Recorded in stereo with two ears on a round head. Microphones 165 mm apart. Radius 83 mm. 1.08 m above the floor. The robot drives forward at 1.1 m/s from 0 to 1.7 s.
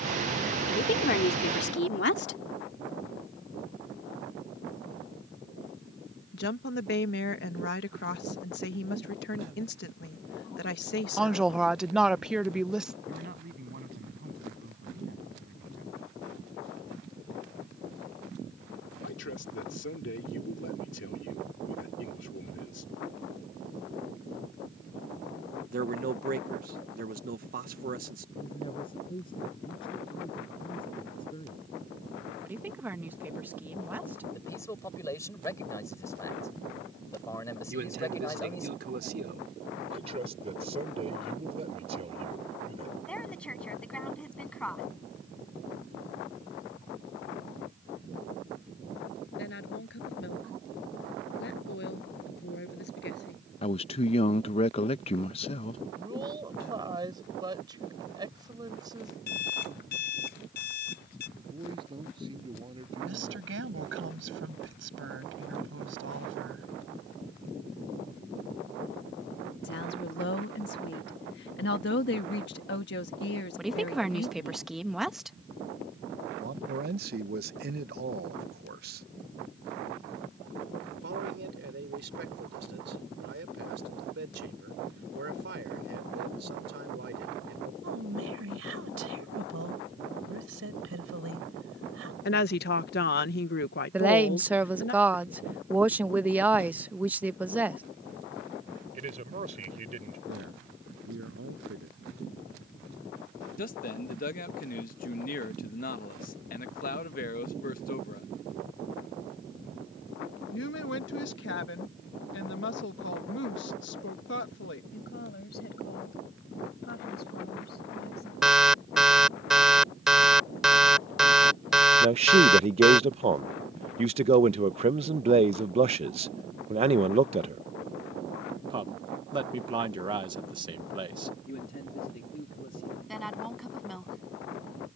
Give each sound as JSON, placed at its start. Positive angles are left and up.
{"t": 0.7, "sound": "a woman speaking", "side_deg": 50}
{"t": 6.3, "sound": "a woman speaking", "side_deg": 60}
{"t": 11.2, "sound": "a woman speaking", "side_deg": -5}
{"t": 13.1, "sound": "a man speaking", "side_deg": -55}
{"t": 19.0, "sound": "a man speaking", "side_deg": 70}
{"t": 25.7, "sound": "a man speaking", "side_deg": -50}
{"t": 28.4, "sound": "a woman speaking", "side_deg": 30}
{"t": 32.4, "sound": "a woman speaking", "side_deg": -10}
{"t": 34.3, "sound": "a man speaking", "side_deg": 15}
{"t": 37.7, "sound": "a man speaking", "side_deg": -60}
{"t": 39.9, "sound": "a man speaking", "side_deg": -35}
{"t": 43.1, "sound": "a woman speaking", "side_deg": 5}
{"t": 49.4, "sound": "a woman speaking", "side_deg": 65}
{"t": 53.6, "sound": "a man speaking", "side_deg": 30}
{"t": 55.9, "sound": "a woman speaking", "side_deg": -25}
{"t": 59.3, "sound": "an alarm clock", "side_deg": 60}
{"t": 61.4, "sound": "a man speaking", "side_deg": -25}
{"t": 63.0, "sound": "a woman speaking", "side_deg": -80}
{"t": 69.6, "sound": "a woman speaking", "side_deg": 60}
{"t": 73.6, "sound": "a woman speaking", "side_deg": 0}
{"t": 76.4, "sound": "a man speaking", "side_deg": -55}
{"t": 81.0, "sound": "a man speaking", "side_deg": -65}
{"t": 87.8, "sound": "a woman speaking", "side_deg": -85}
{"t": 92.2, "sound": "a woman speaking", "side_deg": 55}
{"t": 93.9, "sound": "a woman speaking", "side_deg": -10}
{"t": 98.9, "sound": "a man speaking", "side_deg": -40}
{"t": 100.3, "sound": "a man speaking", "side_deg": -75}
{"t": 103.6, "sound": "a man speaking", "side_deg": 45}
{"t": 110.5, "sound": "a woman speaking", "side_deg": 70}
{"t": 114.9, "sound": "a woman speaking", "side_deg": 60}
{"t": 118.4, "sound": "an alarm", "side_deg": -5}
{"t": 122.0, "sound": "a man speaking", "side_deg": -35}
{"t": 128.7, "sound": "a man speaking", "side_deg": -25}
{"t": 131.5, "sound": "a man speaking", "side_deg": 45}
{"t": 133.1, "sound": "a woman speaking", "side_deg": 0}